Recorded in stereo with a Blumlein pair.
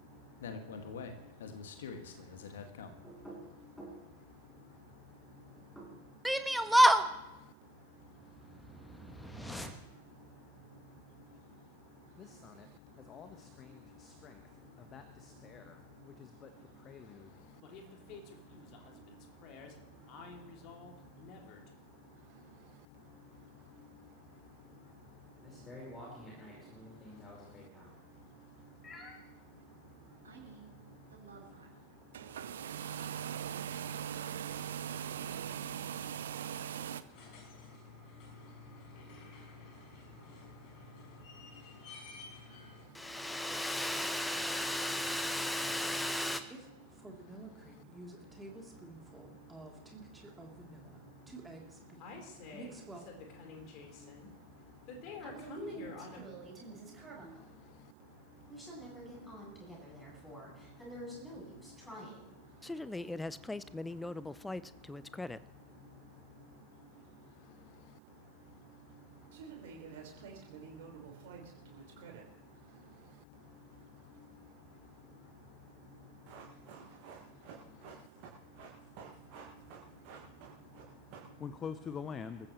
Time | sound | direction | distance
0.4 | a man speaking | 60° left | 2 m
3.0 | knocking | straight ahead | 8.5 m
6.2 | a shout | straight ahead | 1.2 m
8.1 | a whoosh | 5° left | 1.5 m
12.2 | a man speaking | 25° left | 1.3 m
17.6 | a man speaking | 40° left | 3 m
25.4 | a man speaking | 15° left | 5 m
28.8 | a cat meowing | 20° left | 3 m
30.2 | a woman speaking | 70° right | 8 m
32.1 | a hair dryer | 60° right | 0.7 m
37.1 | a squeak | 40° left | 4.5 m
43.0 | a hair dryer | 5° left | 0.9 m
46.5 | a woman speaking | 10° right | 3.5 m
52.0 | a woman speaking | 40° left | 4.5 m
55.2 | a woman speaking | 20° right | 7 m
58.5 | a woman speaking | 5° left | 9.5 m
62.6 | a man speaking | 5° left | 0.5 m
69.3 | a man speaking | 55° right | 5.5 m
76.3 | running footsteps | 40° right | 6.5 m
81.4 | a man speaking | 25° left | 0.8 m